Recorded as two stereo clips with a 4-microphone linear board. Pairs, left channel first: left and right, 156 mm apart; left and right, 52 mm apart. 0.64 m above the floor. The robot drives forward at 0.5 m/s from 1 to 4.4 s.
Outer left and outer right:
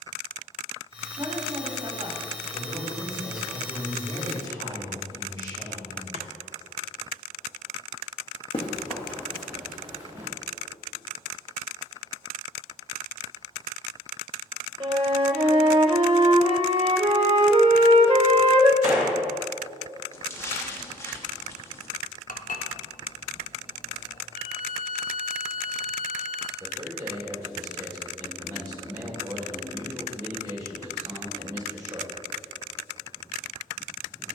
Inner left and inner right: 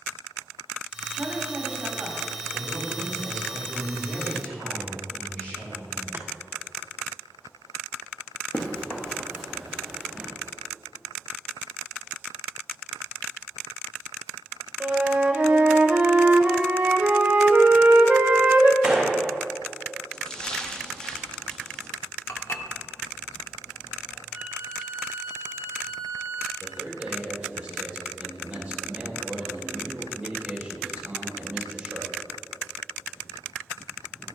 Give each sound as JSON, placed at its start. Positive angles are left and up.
{"t": 1.2, "sound": "a woman speaking", "side_deg": -30, "distance_m": 1.9}
{"t": 2.5, "sound": "a man speaking", "side_deg": 30, "distance_m": 3.0}
{"t": 6.1, "sound": "chopping", "side_deg": -45, "distance_m": 0.5}
{"t": 8.5, "sound": "running footsteps", "side_deg": 35, "distance_m": 1.6}
{"t": 14.8, "sound": "a flute", "side_deg": -35, "distance_m": 0.7}
{"t": 18.8, "sound": "a gunshot", "side_deg": -15, "distance_m": 2.5}
{"t": 20.1, "sound": "a splash", "side_deg": 15, "distance_m": 0.8}
{"t": 22.3, "sound": "dishes clattering", "side_deg": 60, "distance_m": 0.7}
{"t": 24.3, "sound": "a violin", "side_deg": -40, "distance_m": 1.4}
{"t": 26.6, "sound": "a man speaking", "side_deg": -20, "distance_m": 1.9}